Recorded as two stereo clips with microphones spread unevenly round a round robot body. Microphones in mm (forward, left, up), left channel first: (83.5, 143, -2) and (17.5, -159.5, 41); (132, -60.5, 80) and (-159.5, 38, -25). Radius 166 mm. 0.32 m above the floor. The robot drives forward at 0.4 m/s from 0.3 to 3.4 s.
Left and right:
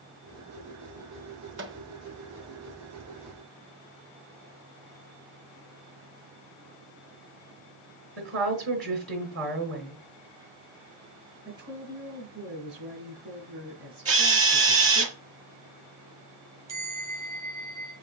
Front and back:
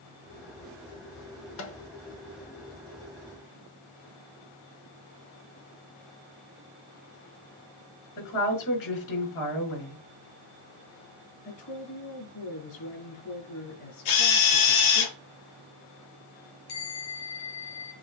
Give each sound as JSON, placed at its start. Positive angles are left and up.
{"t": 1.6, "sound": "a microwave", "azimuth_deg": -70, "distance_m": 1.2}
{"t": 8.2, "sound": "a woman speaking", "azimuth_deg": -55, "distance_m": 5.5}
{"t": 11.4, "sound": "a woman speaking", "azimuth_deg": -55, "distance_m": 4.0}
{"t": 14.1, "sound": "a drill", "azimuth_deg": -35, "distance_m": 4.5}
{"t": 16.7, "sound": "a bell", "azimuth_deg": -35, "distance_m": 4.0}